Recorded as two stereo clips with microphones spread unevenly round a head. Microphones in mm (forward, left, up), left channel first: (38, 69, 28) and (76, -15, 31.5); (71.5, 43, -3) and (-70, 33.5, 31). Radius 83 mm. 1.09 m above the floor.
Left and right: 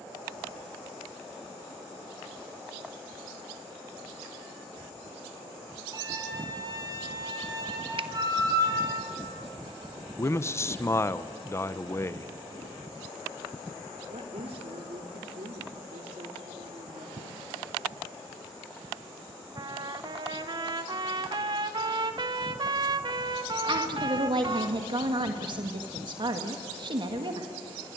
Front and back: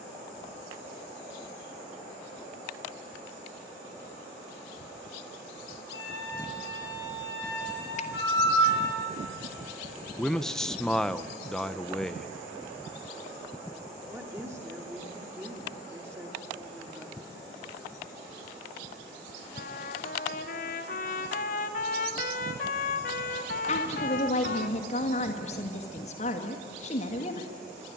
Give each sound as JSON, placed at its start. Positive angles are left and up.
{"t": 5.9, "sound": "a flute", "azimuth_deg": -20, "distance_m": 6.0}
{"t": 8.0, "sound": "a finger snap", "azimuth_deg": -40, "distance_m": 1.2}
{"t": 10.2, "sound": "a man speaking", "azimuth_deg": 70, "distance_m": 0.9}
{"t": 14.1, "sound": "a woman speaking", "azimuth_deg": -100, "distance_m": 2.5}
{"t": 19.6, "sound": "a trumpet", "azimuth_deg": -30, "distance_m": 1.8}
{"t": 23.7, "sound": "a woman speaking", "azimuth_deg": -35, "distance_m": 1.9}